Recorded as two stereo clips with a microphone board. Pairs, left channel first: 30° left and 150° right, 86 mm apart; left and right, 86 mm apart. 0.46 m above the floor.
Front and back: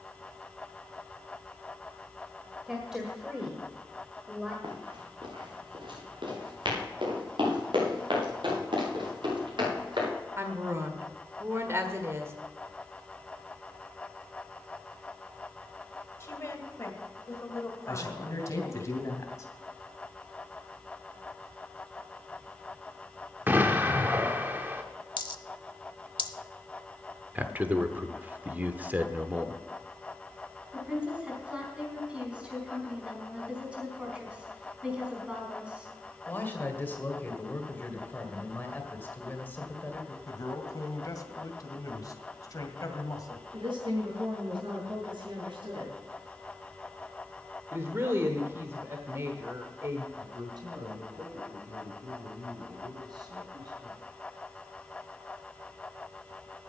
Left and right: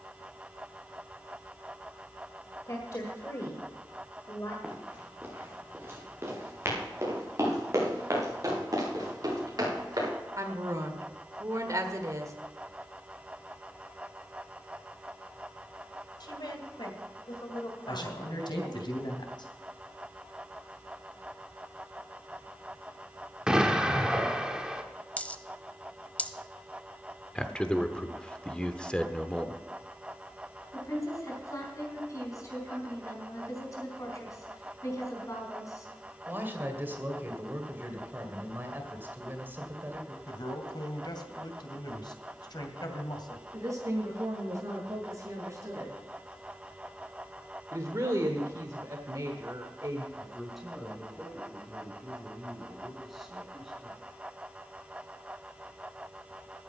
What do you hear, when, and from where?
2.7 s a woman speaking: 130° left, 1.9 m
4.6 s running footsteps: 165° right, 4.5 m; by 10.1 s 130° right, 9 m
10.4 s a woman speaking: 110° right, 1.7 m
16.2 s a woman speaking: 80° left, 2 m
17.9 s a man speaking: 80° left, 3 m
23.5 s an explosion: 160° right, 1.2 m
25.2 s a dropped coin: 15° left, 0.8 m
27.4 s a man speaking: 160° left, 0.9 m
30.7 s a woman speaking: 135° left, 4.5 m
36.3 s a man speaking: 30° right, 2 m
40.3 s a man speaking: 70° left, 2 m
43.5 s a woman speaking: 140° right, 7 m
47.7 s a woman speaking: 110° right, 1.1 m
50.2 s a man speaking: straight behind, 4.5 m